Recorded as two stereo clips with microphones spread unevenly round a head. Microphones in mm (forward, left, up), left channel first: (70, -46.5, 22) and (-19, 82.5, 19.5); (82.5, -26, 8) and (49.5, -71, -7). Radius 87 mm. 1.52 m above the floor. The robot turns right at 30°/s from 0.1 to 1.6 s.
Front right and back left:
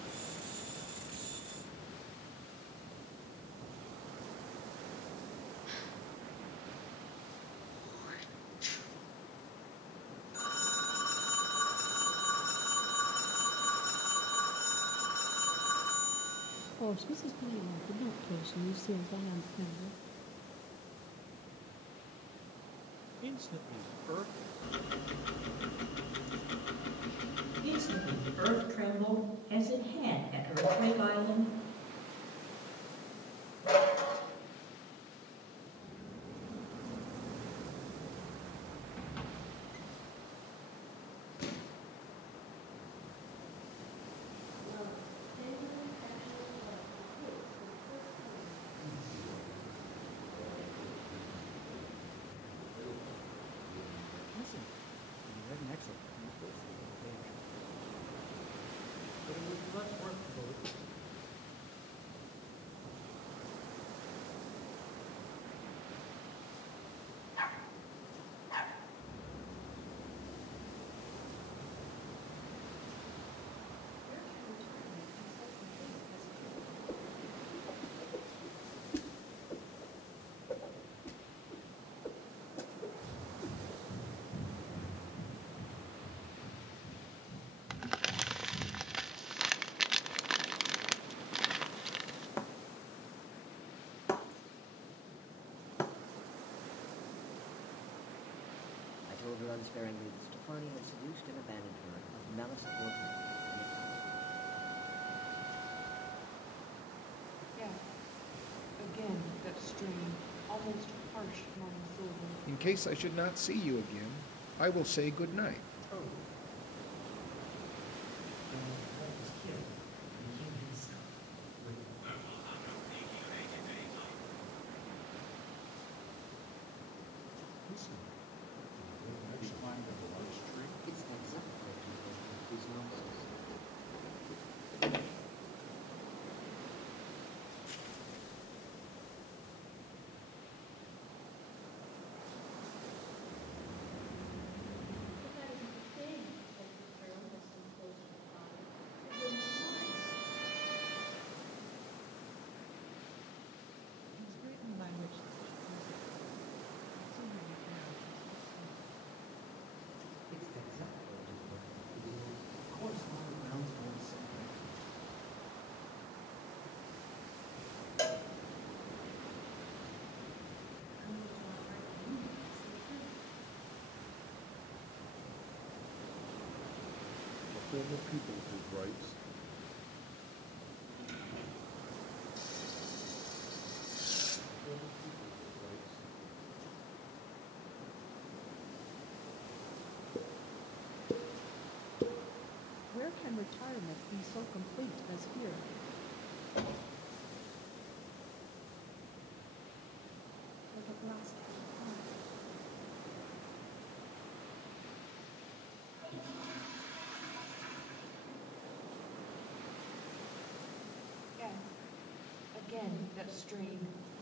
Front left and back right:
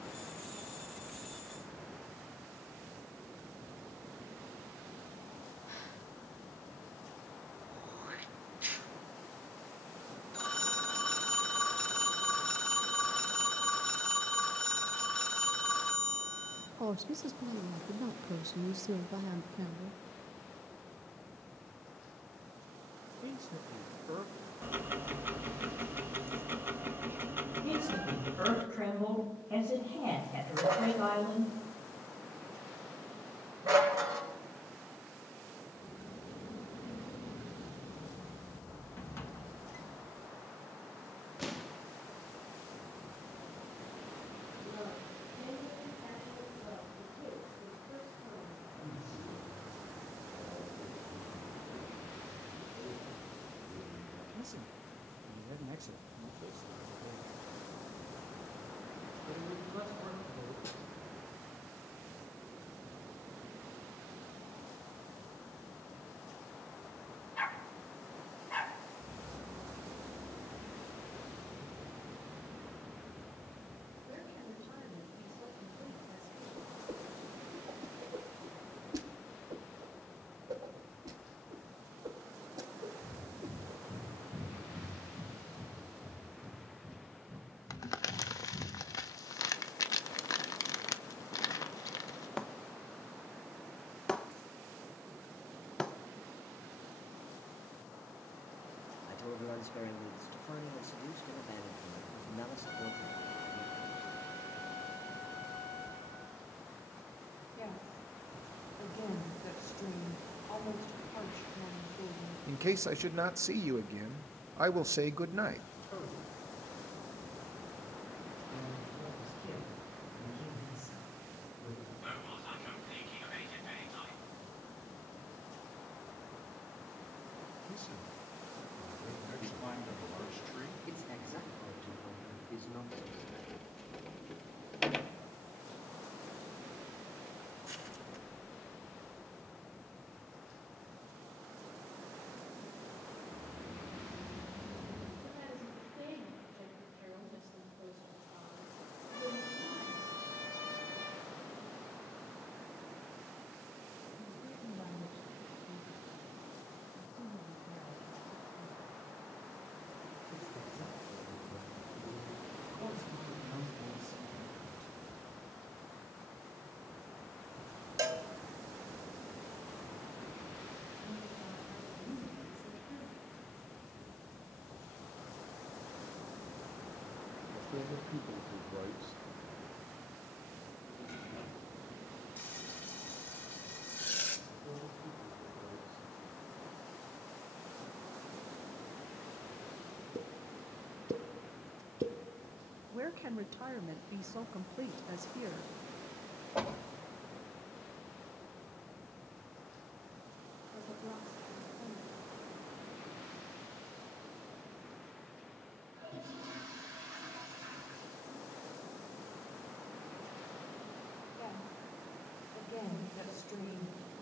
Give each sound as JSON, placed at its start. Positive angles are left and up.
{"t": 5.7, "sound": "a gasp", "azimuth_deg": 120, "distance_m": 7.5}
{"t": 7.7, "sound": "throat clearing", "azimuth_deg": -65, "distance_m": 1.2}
{"t": 10.3, "sound": "a phone ringing", "azimuth_deg": 10, "distance_m": 0.9}
{"t": 16.8, "sound": "a woman speaking", "azimuth_deg": -110, "distance_m": 0.5}
{"t": 23.2, "sound": "a man speaking", "azimuth_deg": -175, "distance_m": 0.6}
{"t": 24.6, "sound": "ticking", "azimuth_deg": -75, "distance_m": 0.7}
{"t": 27.6, "sound": "a man speaking", "azimuth_deg": 155, "distance_m": 7.5}
{"t": 30.6, "sound": "dishes clattering", "azimuth_deg": -120, "distance_m": 5.0}
{"t": 35.7, "sound": "a sliding door", "azimuth_deg": 25, "distance_m": 1.4}
{"t": 41.4, "sound": "an explosion", "azimuth_deg": -40, "distance_m": 0.9}
{"t": 44.6, "sound": "a woman speaking", "azimuth_deg": 165, "distance_m": 5.5}
{"t": 48.7, "sound": "a man speaking", "azimuth_deg": 140, "distance_m": 9.5}
{"t": 54.3, "sound": "a man speaking", "azimuth_deg": -135, "distance_m": 0.6}
{"t": 59.3, "sound": "a man speaking", "azimuth_deg": -140, "distance_m": 2.0}
{"t": 60.6, "sound": "a snare drum", "azimuth_deg": 25, "distance_m": 1.7}
{"t": 67.4, "sound": "a dog barking", "azimuth_deg": 5, "distance_m": 2.5}
{"t": 69.0, "sound": "footsteps", "azimuth_deg": -120, "distance_m": 2.5}
{"t": 74.0, "sound": "a woman speaking", "azimuth_deg": 175, "distance_m": 5.0}
{"t": 76.6, "sound": "a whoosh", "azimuth_deg": -135, "distance_m": 0.9}
{"t": 83.0, "sound": "breathing", "azimuth_deg": -65, "distance_m": 4.5}
{"t": 87.7, "sound": "crumpling", "azimuth_deg": 35, "distance_m": 0.5}
{"t": 92.4, "sound": "breaking glass", "azimuth_deg": 5, "distance_m": 0.8}
{"t": 99.1, "sound": "a man speaking", "azimuth_deg": 20, "distance_m": 1.0}
{"t": 102.6, "sound": "a trumpet", "azimuth_deg": 60, "distance_m": 7.5}
{"t": 107.6, "sound": "a woman speaking", "azimuth_deg": 30, "distance_m": 2.5}
{"t": 112.5, "sound": "a man speaking", "azimuth_deg": -100, "distance_m": 0.5}
{"t": 115.8, "sound": "a man speaking", "azimuth_deg": 15, "distance_m": 3.5}
{"t": 118.5, "sound": "a man speaking", "azimuth_deg": 135, "distance_m": 7.0}
{"t": 122.0, "sound": "whispering", "azimuth_deg": -35, "distance_m": 1.5}
{"t": 127.6, "sound": "a man speaking", "azimuth_deg": -10, "distance_m": 2.5}
{"t": 129.4, "sound": "a man speaking", "azimuth_deg": -30, "distance_m": 1.7}
{"t": 130.9, "sound": "a man speaking", "azimuth_deg": -5, "distance_m": 3.5}
{"t": 132.9, "sound": "a sliding door", "azimuth_deg": -5, "distance_m": 1.0}
{"t": 137.6, "sound": "crushing", "azimuth_deg": -105, "distance_m": 6.5}
{"t": 143.3, "sound": "a sliding door", "azimuth_deg": -50, "distance_m": 3.5}
{"t": 145.2, "sound": "a woman speaking", "azimuth_deg": -145, "distance_m": 3.0}
{"t": 149.1, "sound": "a trumpet", "azimuth_deg": 100, "distance_m": 8.5}
{"t": 154.2, "sound": "a woman speaking", "azimuth_deg": 130, "distance_m": 1.1}
{"t": 160.3, "sound": "a man speaking", "azimuth_deg": 95, "distance_m": 4.5}
{"t": 162.6, "sound": "a man speaking", "azimuth_deg": -145, "distance_m": 3.5}
{"t": 168.0, "sound": "a cowbell", "azimuth_deg": -130, "distance_m": 0.9}
{"t": 171.0, "sound": "a woman speaking", "azimuth_deg": 145, "distance_m": 10.0}
{"t": 177.5, "sound": "a man speaking", "azimuth_deg": -160, "distance_m": 0.8}
{"t": 180.9, "sound": "a drawer", "azimuth_deg": 135, "distance_m": 4.5}
{"t": 182.4, "sound": "frying", "azimuth_deg": 5, "distance_m": 1.3}
{"t": 184.5, "sound": "a man speaking", "azimuth_deg": -150, "distance_m": 2.5}
{"t": 190.2, "sound": "a pop", "azimuth_deg": -130, "distance_m": 0.7}
{"t": 192.9, "sound": "a woman speaking", "azimuth_deg": -110, "distance_m": 0.6}
{"t": 196.6, "sound": "a door slam", "azimuth_deg": -60, "distance_m": 5.5}
{"t": 200.7, "sound": "a woman speaking", "azimuth_deg": 160, "distance_m": 0.8}
{"t": 205.9, "sound": "a toilet flushing", "azimuth_deg": -160, "distance_m": 3.0}
{"t": 211.4, "sound": "a woman speaking", "azimuth_deg": 40, "distance_m": 4.5}